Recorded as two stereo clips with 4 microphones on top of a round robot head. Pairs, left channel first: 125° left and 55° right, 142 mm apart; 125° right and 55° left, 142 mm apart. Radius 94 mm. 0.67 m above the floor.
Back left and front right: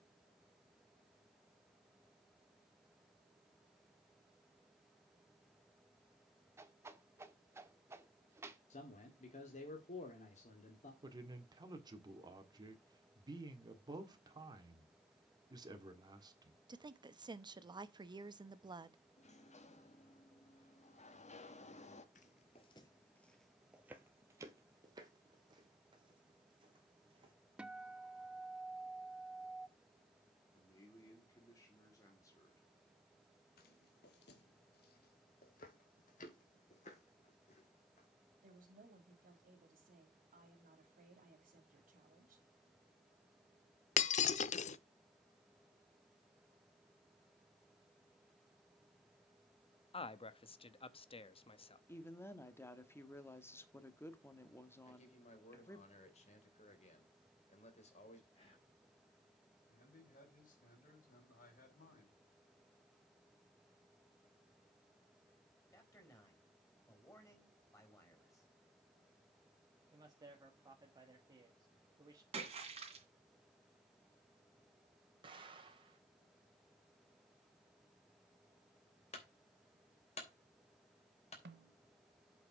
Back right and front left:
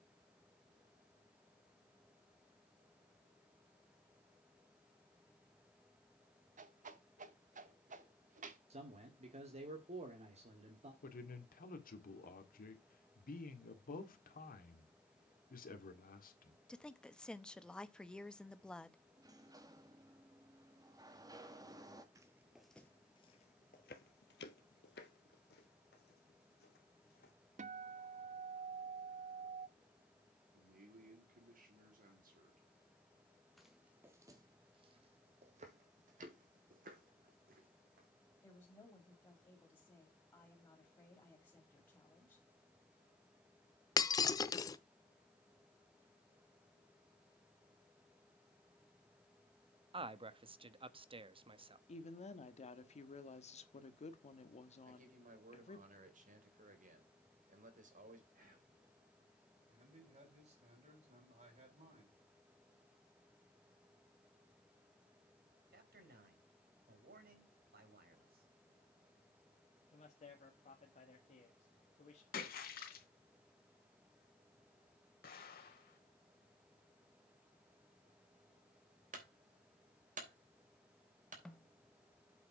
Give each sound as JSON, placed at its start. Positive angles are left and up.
{"t": 6.6, "sound": "a whoosh", "azimuth_deg": 20, "distance_m": 1.0}
{"t": 8.7, "sound": "a man speaking", "azimuth_deg": 90, "distance_m": 1.9}
{"t": 11.0, "sound": "a man speaking", "azimuth_deg": -115, "distance_m": 1.7}
{"t": 16.7, "sound": "a woman speaking", "azimuth_deg": -45, "distance_m": 0.8}
{"t": 19.2, "sound": "a sliding door", "azimuth_deg": 110, "distance_m": 1.3}
{"t": 22.1, "sound": "footsteps", "azimuth_deg": 115, "distance_m": 0.8}
{"t": 27.6, "sound": "a guitar", "azimuth_deg": 30, "distance_m": 0.5}
{"t": 30.5, "sound": "a man speaking", "azimuth_deg": 60, "distance_m": 2.5}
{"t": 33.6, "sound": "footsteps", "azimuth_deg": 145, "distance_m": 1.1}
{"t": 38.4, "sound": "a woman speaking", "azimuth_deg": -60, "distance_m": 2.0}
{"t": 44.0, "sound": "breaking glass", "azimuth_deg": 170, "distance_m": 0.5}
{"t": 49.9, "sound": "a man speaking", "azimuth_deg": 90, "distance_m": 0.8}
{"t": 51.9, "sound": "a woman speaking", "azimuth_deg": -160, "distance_m": 1.2}
{"t": 54.9, "sound": "a man speaking", "azimuth_deg": 85, "distance_m": 3.0}
{"t": 58.3, "sound": "whispering", "azimuth_deg": 75, "distance_m": 4.5}
{"t": 59.7, "sound": "a man speaking", "azimuth_deg": 95, "distance_m": 5.0}
{"t": 65.7, "sound": "a man speaking", "azimuth_deg": 55, "distance_m": 3.5}
{"t": 69.9, "sound": "a man speaking", "azimuth_deg": -110, "distance_m": 1.6}
{"t": 72.3, "sound": "a splash", "azimuth_deg": -100, "distance_m": 2.5}
{"t": 75.2, "sound": "an explosion", "azimuth_deg": -110, "distance_m": 2.0}
{"t": 79.1, "sound": "a clunk", "azimuth_deg": 80, "distance_m": 3.0}
{"t": 81.5, "sound": "a snare drum", "azimuth_deg": -40, "distance_m": 0.7}